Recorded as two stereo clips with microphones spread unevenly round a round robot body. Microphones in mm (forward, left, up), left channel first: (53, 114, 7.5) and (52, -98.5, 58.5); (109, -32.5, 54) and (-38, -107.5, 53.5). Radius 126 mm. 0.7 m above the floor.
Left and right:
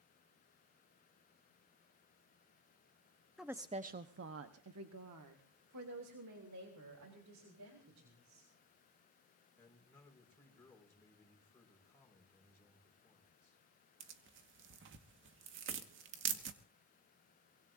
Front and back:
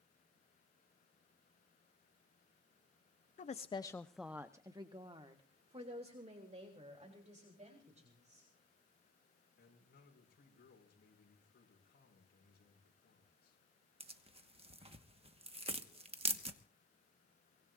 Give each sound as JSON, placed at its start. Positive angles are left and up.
{"t": 3.4, "sound": "a woman speaking", "azimuth_deg": 10, "distance_m": 0.8}
{"t": 9.6, "sound": "a man speaking", "azimuth_deg": 10, "distance_m": 6.0}
{"t": 14.0, "sound": "tearing paper", "azimuth_deg": -115, "distance_m": 1.2}